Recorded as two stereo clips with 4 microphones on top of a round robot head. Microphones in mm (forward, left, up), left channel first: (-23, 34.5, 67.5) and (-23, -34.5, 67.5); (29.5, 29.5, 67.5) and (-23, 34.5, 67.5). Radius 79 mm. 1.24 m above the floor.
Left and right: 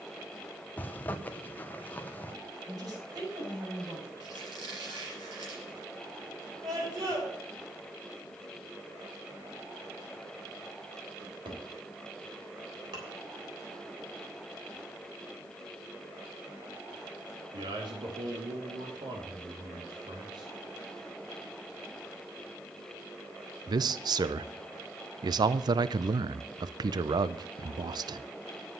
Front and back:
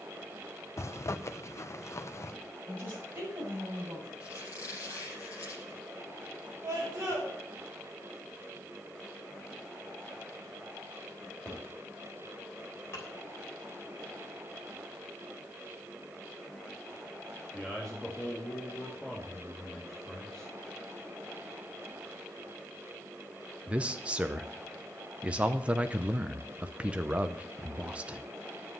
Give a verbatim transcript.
I'm just thinking a moment. The eyes of the whole world were upon him when he entered France. This, sir, is all that I could learn of Peter Rugg in Boston.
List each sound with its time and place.
0.8 s a zipper: 25° left, 0.9 m
2.6 s a woman speaking: 120° right, 7.5 m
4.2 s a squeak: 55° right, 4.5 m
6.6 s a scream: 115° right, 5.5 m
11.2 s a drawer: 80° right, 3 m
12.9 s dishes clattering: 55° right, 3.5 m
17.5 s a man speaking: 85° right, 2.5 m
23.7 s a man speaking: 115° right, 0.6 m